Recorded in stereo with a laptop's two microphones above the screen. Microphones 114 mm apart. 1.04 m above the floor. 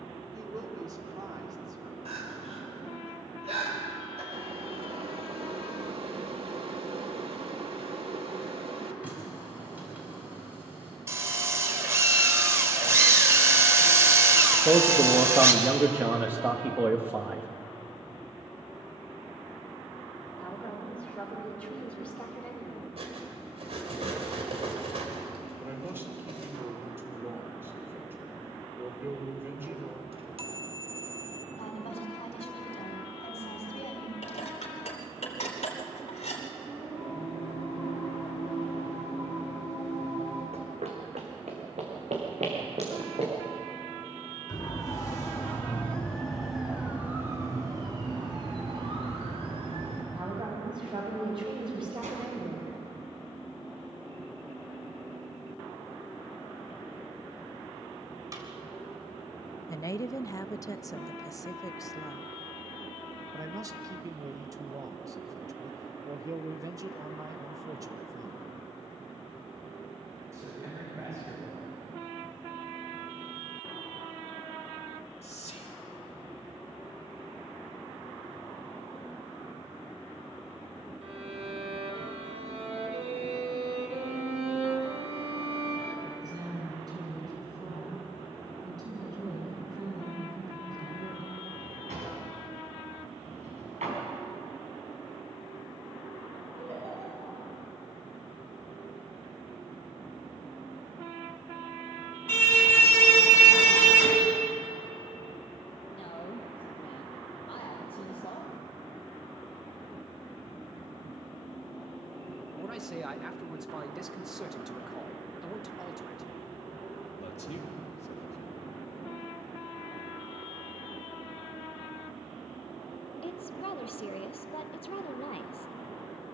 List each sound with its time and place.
0.3 s a woman speaking: 35° right (ahead or behind), 2.5 m
2.0 s crying: 65° right (ahead or behind), 5 m
4.3 s boiling: 55° right (ahead or behind), 1.7 m
9.0 s a running tap: 15° right (ahead or behind), 4 m
11.1 s a drill: 25° right (ahead or behind), 2.5 m
14.5 s a man speaking: 20° right (ahead or behind), 1.5 m
20.4 s a woman speaking: 10° left (ahead or behind), 3 m
23.0 s cutlery clinking: 60° right (ahead or behind), 3 m
25.6 s a man speaking: 20° right (ahead or behind), 3 m
30.1 s a chime: 55° right (ahead or behind), 1.2 m
31.6 s a woman speaking: 65° left (ahead or behind), 3.5 m
34.2 s dishes clattering: 85° left, 2.5 m
36.7 s singing: 65° right (ahead or behind), 10 m
40.5 s running footsteps: 65° right (ahead or behind), 3 m; by 43.3 s 60° right (ahead or behind), 6 m
44.5 s a siren: 35° left (ahead or behind), 3.5 m; by 50.0 s 65° right (ahead or behind), 4 m
50.1 s a woman speaking: 45° right (ahead or behind), 5 m
52.0 s a whoosh: 85° right, 4.5 m
58.3 s a snare drum: 30° right (ahead or behind), 2 m
59.7 s a woman speaking: 30° left (ahead or behind), 0.5 m
63.3 s a man speaking: 30° right (ahead or behind), 0.9 m
70.3 s a man speaking: 25° right (ahead or behind), 4 m
75.2 s whispering: 70° left (ahead or behind), 2 m
81.0 s a violin: 65° right (ahead or behind), 3 m
86.0 s a woman speaking: 35° right (ahead or behind), 9 m
91.5 s a drawer: 85° right, 5 m
96.6 s a giggle: 80° right, 8.5 m
102.3 s a car horn: 20° left (ahead or behind), 3.5 m
105.9 s a man speaking: 50° left (ahead or behind), 0.9 m
112.5 s a man speaking: 5° right (ahead or behind), 1.2 m
117.2 s a man speaking: 70° left (ahead or behind), 2 m
123.2 s a woman speaking: 55° left (ahead or behind), 0.8 m